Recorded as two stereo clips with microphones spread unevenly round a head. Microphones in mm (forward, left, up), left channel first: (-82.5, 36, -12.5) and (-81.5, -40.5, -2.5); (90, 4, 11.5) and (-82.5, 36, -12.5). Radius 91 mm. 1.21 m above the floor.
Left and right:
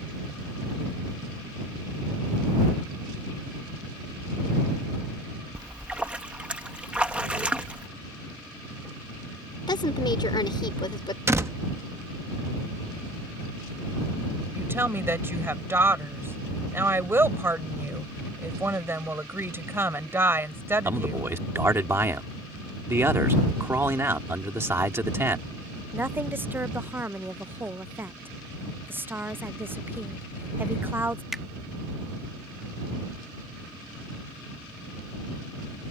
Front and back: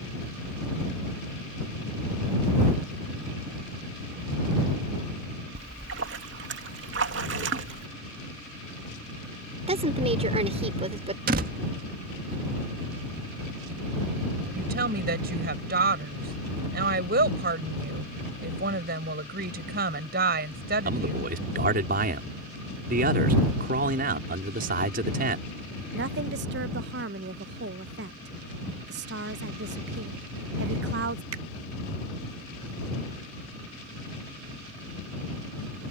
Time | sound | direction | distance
5.5 | a splash | 165° right | ?
9.7 | a woman speaking | 110° left | ?
11.3 | a door slam | 145° right | ?
14.5 | a woman speaking | 145° right | ?
20.9 | a man speaking | 145° right | ?
25.9 | a woman speaking | 155° right | ?
31.3 | a finger snap | 175° right | ?